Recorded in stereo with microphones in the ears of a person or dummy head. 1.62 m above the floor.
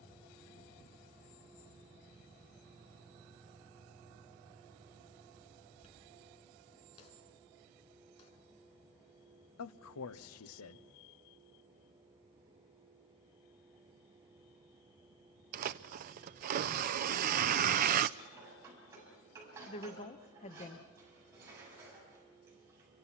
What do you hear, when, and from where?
5.8 s a dropped coin: 30° left (ahead or behind), 3.5 m
9.6 s a man speaking: 80° left, 0.9 m
15.5 s tearing paper: 45° right (ahead or behind), 0.5 m
18.2 s dishes clattering: 15° right (ahead or behind), 8.5 m
19.7 s a woman speaking: 30° left (ahead or behind), 1.0 m
21.0 s cutlery clinking: 15° right (ahead or behind), 7.5 m